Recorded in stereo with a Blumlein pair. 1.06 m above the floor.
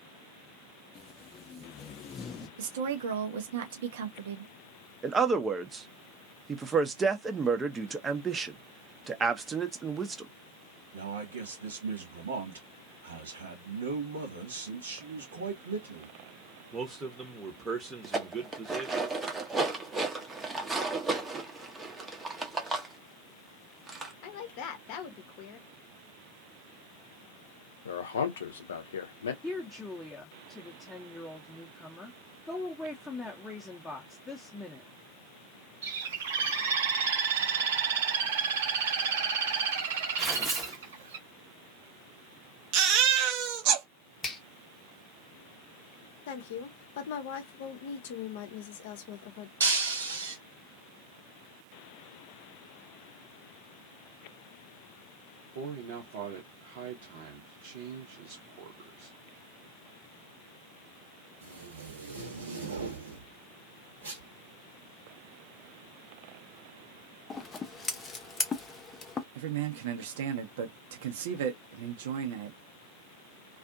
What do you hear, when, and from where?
0.9 s tape being pulled: 25° left, 0.7 m
2.6 s a woman speaking: 60° right, 0.6 m
5.0 s a man speaking: 15° right, 0.6 m
10.9 s a man speaking: 70° right, 1.4 m
16.7 s a man speaking: 15° right, 0.8 m
18.0 s dishes clattering: 15° right, 0.7 m
24.2 s a woman speaking: 45° left, 0.8 m
27.9 s a man speaking: 65° left, 0.6 m
29.4 s a woman speaking: 10° left, 0.7 m
35.8 s a bird: 60° right, 0.7 m
40.2 s tearing paper: 10° right, 0.8 m
42.7 s a baby crying: 40° right, 0.6 m
44.2 s a finger snap: 15° left, 0.9 m
46.3 s a woman speaking: 55° left, 0.7 m
49.6 s breaking glass: 70° right, 1.2 m
55.5 s a man speaking: 50° right, 0.8 m
61.4 s tape being pulled: 70° right, 1.1 m
67.3 s scissors: 20° left, 0.5 m
69.3 s a man speaking: 55° right, 0.7 m